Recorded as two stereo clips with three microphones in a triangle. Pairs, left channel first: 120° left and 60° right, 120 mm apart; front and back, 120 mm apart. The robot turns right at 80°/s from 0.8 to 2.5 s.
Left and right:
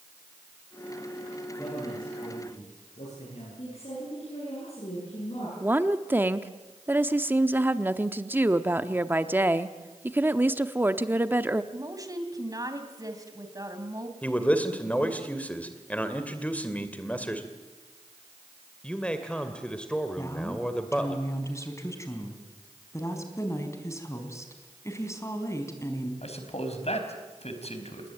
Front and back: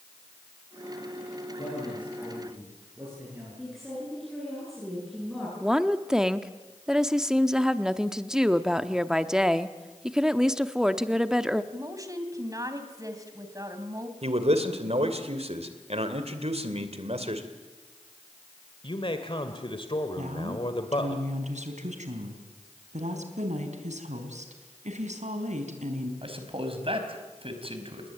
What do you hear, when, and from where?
1.6 s a man speaking: 35° left, 10 m; by 3.5 s 110° left, 10 m
3.6 s a woman speaking: 90° left, 9 m
5.6 s a woman speaking: 105° right, 0.9 m
11.7 s a woman speaking: 120° right, 3 m
14.2 s a man speaking: 165° right, 2.5 m
18.8 s a man speaking: 40° left, 1.8 m
20.2 s a woman speaking: 175° right, 4 m
26.2 s a man speaking: 145° left, 4 m